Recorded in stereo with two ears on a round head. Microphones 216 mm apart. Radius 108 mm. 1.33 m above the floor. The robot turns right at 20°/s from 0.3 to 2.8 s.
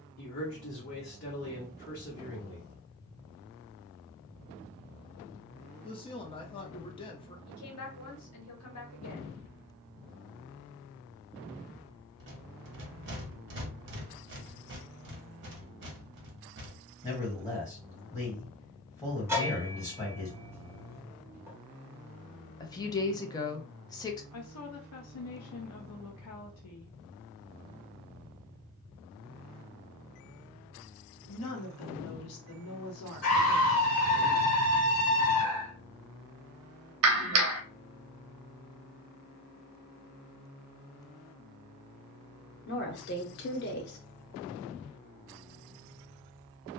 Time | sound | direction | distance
0.2 | a man speaking | 115° left | 0.9 m
5.8 | a woman speaking | 20° left (ahead or behind) | 0.7 m
7.5 | a woman speaking | 70° left (ahead or behind) | 0.8 m
12.2 | a rattle | 50° right (ahead or behind) | 0.9 m
17.0 | a man speaking | 10° left (ahead or behind) | 1.3 m
19.3 | a bell | 10° right (ahead or behind) | 0.7 m
22.6 | a woman speaking | 15° left (ahead or behind) | 0.5 m
24.3 | a woman speaking | 75° left (ahead or behind) | 0.5 m
31.3 | a woman speaking | 70° left (ahead or behind) | 1.0 m
33.2 | a scream | 70° left (ahead or behind) | 1.4 m
37.0 | a clap | 60° right (ahead or behind) | 0.5 m
42.7 | a woman speaking | 45° left (ahead or behind) | 0.8 m